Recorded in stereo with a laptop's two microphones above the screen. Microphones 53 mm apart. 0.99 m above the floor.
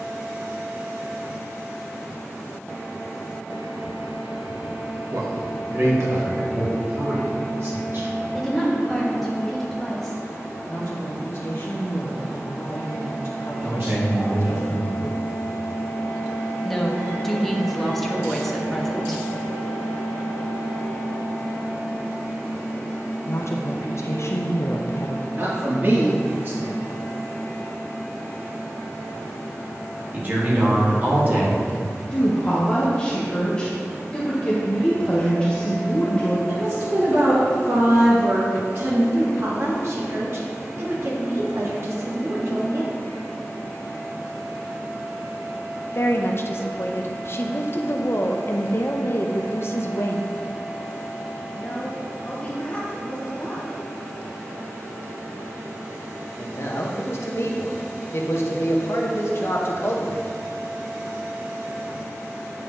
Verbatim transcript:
Wow, great car. I love fun on stage. It did not require me to repeat it twice. Not a reputation builder, I recollect. Don't say any more, Tiffany. No, duty has lost her voice at present. Not a reputation builder. Not from me, you said. He journeyed on all day. Do, Papa, she urged. It would give me pleasure to see you enjoy. It must have been about five or ten. Do, Papa, she urged. It would give me pleasure to see you enjoying it. Very much disappointed, she lifted the wool, and there lay the goose's wing. No, I'll be glad when they fly. And now it was to be. It was to be a part of his job to cultivate them.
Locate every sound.
5.1 s a man speaking: 65° right (ahead or behind), 1.0 m; by 8.2 s 50° right (ahead or behind), 3 m
8.3 s a woman speaking: centre (ahead or behind), 1.5 m
10.7 s a woman speaking: 65° left (ahead or behind), 1.3 m
13.6 s a man speaking: 55° right (ahead or behind), 1.4 m
16.6 s a woman speaking: 5° left (ahead or behind), 1.0 m
23.3 s a woman speaking: 60° left (ahead or behind), 0.5 m
25.3 s a man speaking: 35° right (ahead or behind), 2.5 m
30.1 s a man speaking: 35° right (ahead or behind), 1.3 m
32.1 s a woman speaking: 20° left (ahead or behind), 0.8 m
36.5 s a woman speaking: 55° right (ahead or behind), 1.8 m
39.1 s a woman speaking: 55° right (ahead or behind), 1.2 m
46.0 s a woman speaking: 50° left (ahead or behind), 0.5 m
51.6 s a woman speaking: 25° left (ahead or behind), 0.7 m
56.4 s a man speaking: 55° left (ahead or behind), 0.9 m